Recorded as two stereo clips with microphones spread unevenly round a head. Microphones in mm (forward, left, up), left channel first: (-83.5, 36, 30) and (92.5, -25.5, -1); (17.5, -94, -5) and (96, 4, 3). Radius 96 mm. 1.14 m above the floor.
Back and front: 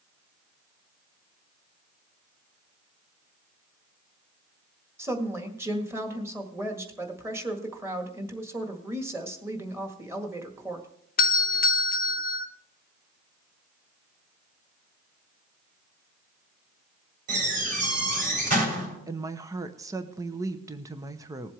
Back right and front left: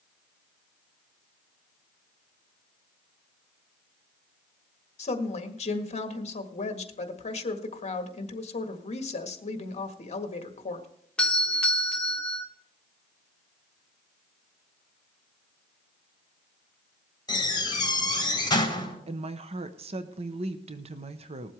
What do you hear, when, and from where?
5.0 s a woman speaking: 95° right, 1.7 m
11.2 s a doorbell: 155° left, 0.8 m
17.3 s a door slam: 70° right, 3.5 m
19.1 s a woman speaking: 35° left, 0.8 m